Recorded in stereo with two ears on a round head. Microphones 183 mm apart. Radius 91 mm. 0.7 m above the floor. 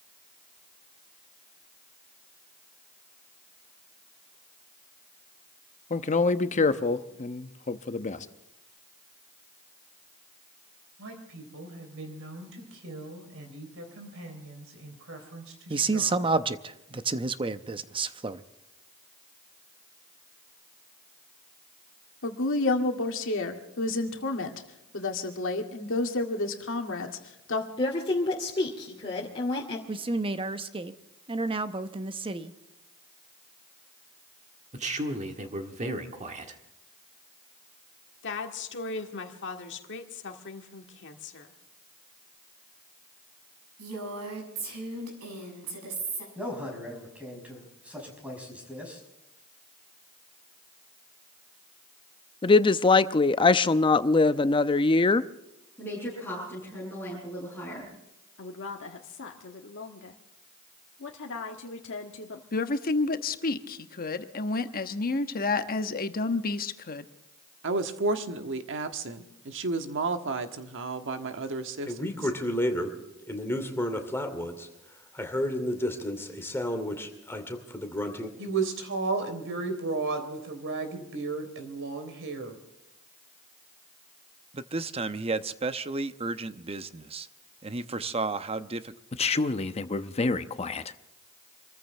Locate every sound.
5.9 s a man speaking: 35° left (ahead or behind), 0.8 m
11.0 s a woman speaking: 65° right (ahead or behind), 3.5 m
15.7 s a man speaking: 25° right (ahead or behind), 0.7 m
22.2 s a woman speaking: 65° left (ahead or behind), 2 m
27.8 s a woman speaking: 25° left (ahead or behind), 2.5 m
29.9 s a woman speaking: 25° right (ahead or behind), 0.8 m
34.7 s a man speaking: 35° right (ahead or behind), 1.5 m
38.2 s a woman speaking: 60° left (ahead or behind), 1.6 m
43.8 s a woman speaking: 80° right, 7 m
46.4 s a man speaking: 5° right (ahead or behind), 5.5 m
52.4 s a woman speaking: 25° left (ahead or behind), 0.5 m
55.8 s a woman speaking: 10° left (ahead or behind), 7 m
58.4 s a woman speaking: 60° left (ahead or behind), 1.4 m
62.5 s a woman speaking: 45° left (ahead or behind), 1.1 m
67.6 s a woman speaking: 60° right (ahead or behind), 1.4 m
71.9 s a man speaking: 10° left (ahead or behind), 2.5 m
78.4 s a woman speaking: 60° right (ahead or behind), 3.5 m
84.5 s a man speaking: 25° right (ahead or behind), 0.7 m
89.1 s a man speaking: 30° left (ahead or behind), 0.7 m